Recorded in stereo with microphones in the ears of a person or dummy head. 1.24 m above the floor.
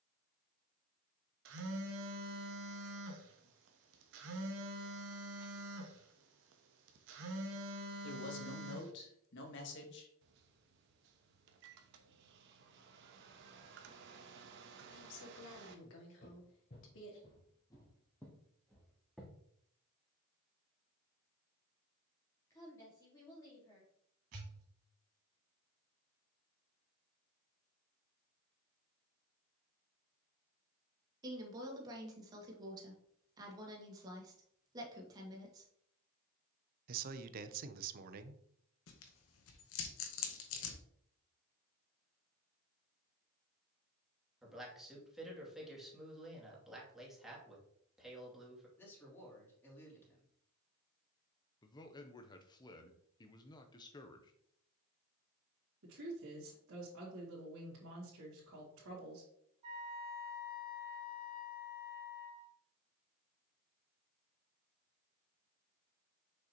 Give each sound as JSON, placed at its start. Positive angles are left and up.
{"t": 1.4, "sound": "a phone buzzing", "side_deg": -75, "distance_m": 1.0}
{"t": 8.0, "sound": "a man speaking", "side_deg": 65, "distance_m": 1.8}
{"t": 10.2, "sound": "a microwave", "side_deg": -70, "distance_m": 0.9}
{"t": 14.9, "sound": "a woman speaking", "side_deg": 75, "distance_m": 2.0}
{"t": 16.2, "sound": "footsteps", "side_deg": 45, "distance_m": 1.8}
{"t": 22.5, "sound": "a woman speaking", "side_deg": 20, "distance_m": 2.0}
{"t": 24.3, "sound": "a pop", "side_deg": -50, "distance_m": 1.6}
{"t": 31.2, "sound": "a woman speaking", "side_deg": -25, "distance_m": 2.0}
{"t": 36.9, "sound": "a man speaking", "side_deg": -50, "distance_m": 0.6}
{"t": 38.9, "sound": "tearing paper", "side_deg": 75, "distance_m": 1.1}
{"t": 44.4, "sound": "a man speaking", "side_deg": 0, "distance_m": 2.5}
{"t": 48.8, "sound": "a man speaking", "side_deg": 15, "distance_m": 3.5}
{"t": 51.6, "sound": "a man speaking", "side_deg": 25, "distance_m": 0.8}
{"t": 55.8, "sound": "a woman speaking", "side_deg": -80, "distance_m": 2.5}
{"t": 59.6, "sound": "a flute", "side_deg": -35, "distance_m": 1.7}